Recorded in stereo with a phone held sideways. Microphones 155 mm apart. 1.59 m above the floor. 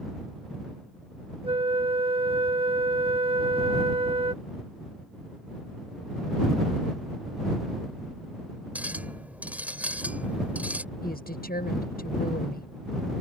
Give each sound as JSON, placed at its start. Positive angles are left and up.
{"t": 1.4, "sound": "a flute", "side_deg": -35}
{"t": 8.8, "sound": "a clink", "side_deg": -10}
{"t": 11.0, "sound": "a woman speaking", "side_deg": 85}